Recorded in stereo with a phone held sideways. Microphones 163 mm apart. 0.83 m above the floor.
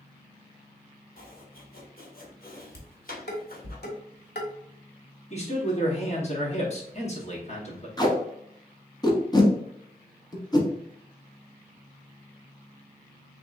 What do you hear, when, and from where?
1.2 s chopping: 65° left (ahead or behind), 1.9 m
2.8 s dishes clattering: 85° left, 1.2 m
5.3 s a man speaking: 45° left (ahead or behind), 1.9 m
8.0 s tape being pulled: 25° left (ahead or behind), 1.3 m